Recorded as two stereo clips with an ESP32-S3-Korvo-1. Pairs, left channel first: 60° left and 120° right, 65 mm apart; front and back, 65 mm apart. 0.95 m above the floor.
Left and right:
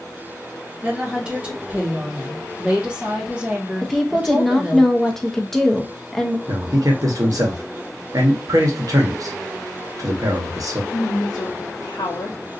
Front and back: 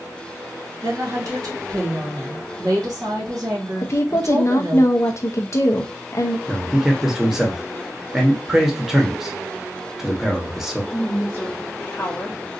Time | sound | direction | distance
0.8 | a woman speaking | 165° left | 1.6 m
3.8 | a woman speaking | 25° right | 0.7 m
6.5 | a man speaking | 95° right | 1.2 m
10.9 | a woman speaking | 65° left | 0.6 m